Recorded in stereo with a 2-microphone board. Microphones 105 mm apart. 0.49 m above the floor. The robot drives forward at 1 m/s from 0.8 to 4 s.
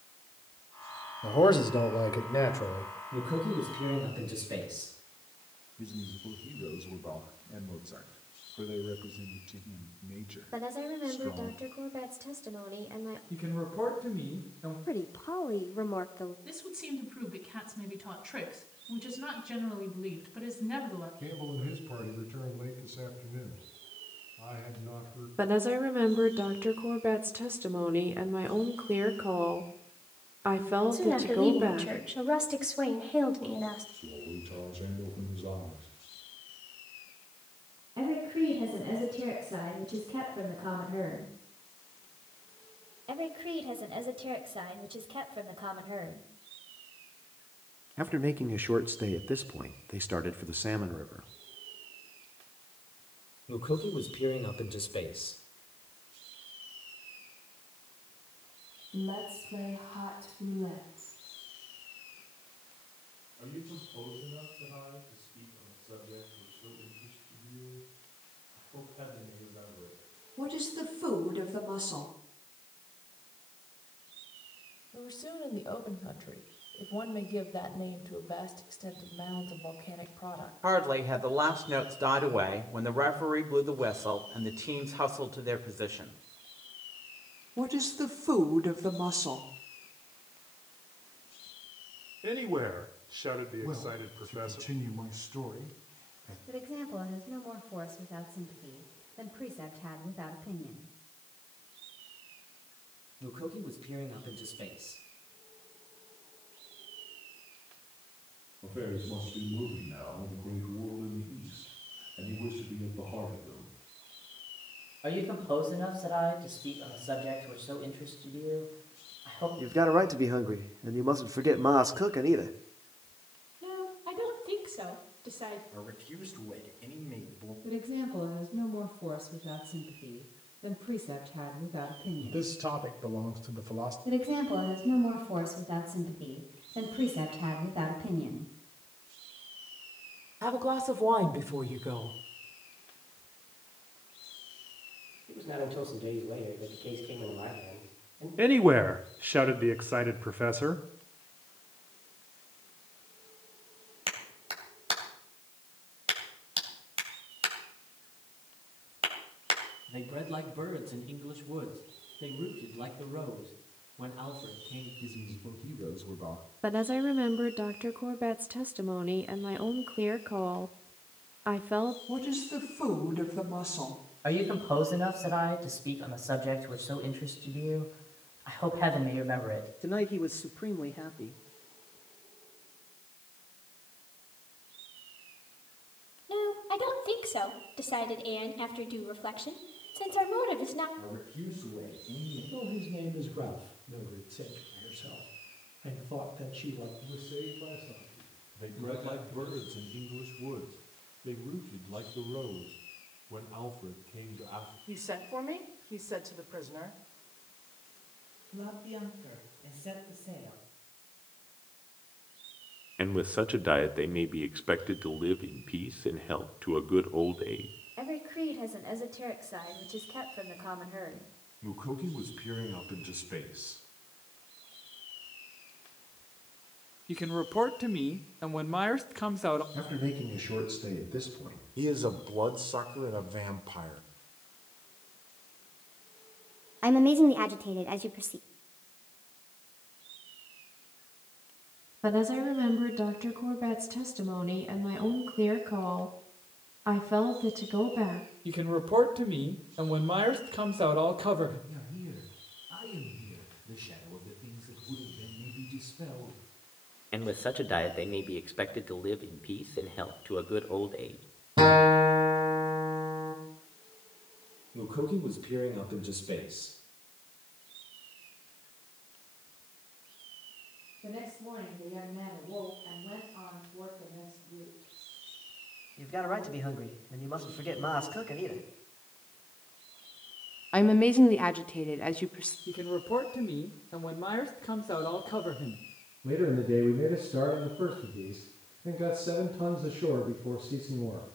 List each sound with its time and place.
1.2 s a man speaking: 45° left (ahead or behind), 1.2 m; by 2.9 s 25° left (ahead or behind), 1.9 m
3.1 s a man speaking: 45° right (ahead or behind), 7 m; by 4.9 s 40° right (ahead or behind), 7.5 m
5.8 s a man speaking: 10° right (ahead or behind), 3 m
10.5 s a woman speaking: 25° right (ahead or behind), 2 m
13.3 s a man speaking: 35° right (ahead or behind), 6 m
14.9 s a woman speaking: 30° left (ahead or behind), 0.9 m
16.4 s a woman speaking: 10° right (ahead or behind), 7 m
21.2 s a man speaking: 30° right (ahead or behind), 5 m
25.4 s a woman speaking: 20° right (ahead or behind), 1.6 m
30.9 s a woman speaking: 5° right (ahead or behind), 3.5 m
33.9 s a man speaking: 85° right, 6 m
38.0 s a woman speaking: 45° right (ahead or behind), 5 m
43.1 s a woman speaking: 55° right (ahead or behind), 2 m
48.0 s a man speaking: 20° right (ahead or behind), 0.9 m
53.5 s a man speaking: 60° left (ahead or behind), 1.9 m
58.9 s a woman speaking: 65° right (ahead or behind), 3.5 m
63.4 s a man speaking: 80° right, 9.5 m
70.4 s a woman speaking: 50° right (ahead or behind), 5.5 m
74.9 s a woman speaking: 40° left (ahead or behind), 2 m
80.6 s a woman speaking: 30° right (ahead or behind), 1.6 m
87.6 s a woman speaking: 30° right (ahead or behind), 1.2 m
92.2 s a man speaking: 45° right (ahead or behind), 1.6 m
93.6 s a man speaking: 35° right (ahead or behind), 3.5 m
96.5 s a woman speaking: 20° right (ahead or behind), 1.9 m
103.2 s a man speaking: 65° right (ahead or behind), 4 m
108.6 s a man speaking: 25° right (ahead or behind), 7 m
115.0 s a man speaking: 50° right (ahead or behind), 9.5 m
119.6 s a man speaking: 35° right (ahead or behind), 0.9 m
123.6 s a woman speaking: 55° right (ahead or behind), 2.5 m
125.7 s a man speaking: 10° right (ahead or behind), 4 m
127.6 s a woman speaking: 60° right (ahead or behind), 6 m
132.2 s a man speaking: 35° right (ahead or behind), 1.7 m
134.1 s a woman speaking: 65° right (ahead or behind), 3.5 m
140.4 s a woman speaking: 30° right (ahead or behind), 1.8 m
145.3 s a man speaking: 80° right, 9.5 m
148.4 s a man speaking: 20° right (ahead or behind), 0.8 m
154.1 s a clap: 65° right (ahead or behind), 2.5 m
159.9 s a man speaking: 75° right (ahead or behind), 5 m
165.0 s a man speaking: 70° right (ahead or behind), 4 m
166.6 s a woman speaking: 15° right (ahead or behind), 0.7 m
172.1 s a woman speaking: 10° right (ahead or behind), 3 m
174.2 s a man speaking: 30° right (ahead or behind), 3.5 m
179.8 s a man speaking: 20° left (ahead or behind), 0.8 m
186.3 s a woman speaking: 55° left (ahead or behind), 2.5 m
191.0 s a man speaking: 50° right (ahead or behind), 6 m
192.5 s a man speaking: 70° right (ahead or behind), 7 m
197.0 s a man speaking: 55° right (ahead or behind), 6 m
198.6 s a man speaking: 65° right (ahead or behind), 3.5 m
204.9 s a woman speaking: 30° right (ahead or behind), 1.8 m
208.5 s a man speaking: 80° right, 8.5 m
213.0 s a man speaking: 15° right (ahead or behind), 0.8 m
218.0 s a woman speaking: 30° right (ahead or behind), 2 m
221.6 s a man speaking: 15° right (ahead or behind), 2.5 m
227.1 s a man speaking: 5° right (ahead or behind), 0.7 m
229.7 s a man speaking: 45° right (ahead or behind), 7 m
231.8 s a man speaking: 50° right (ahead or behind), 1.4 m
236.8 s a woman speaking: 20° right (ahead or behind), 0.8 m
242.0 s a woman speaking: 30° right (ahead or behind), 3.5 m
248.4 s a man speaking: 60° right (ahead or behind), 1.7 m
251.7 s a man speaking: 45° right (ahead or behind), 6.5 m
257.1 s a man speaking: 15° left (ahead or behind), 1.2 m
261.6 s a guitar: 50° right (ahead or behind), 4.5 m
264.7 s a man speaking: 60° right (ahead or behind), 7.5 m
271.0 s a woman speaking: 75° right (ahead or behind), 10 m
276.0 s a man speaking: 10° left (ahead or behind), 3 m
280.7 s a woman speaking: 10° left (ahead or behind), 0.8 m
282.7 s a man speaking: 40° left (ahead or behind), 1.1 m
286.2 s a man speaking: 55° right (ahead or behind), 4 m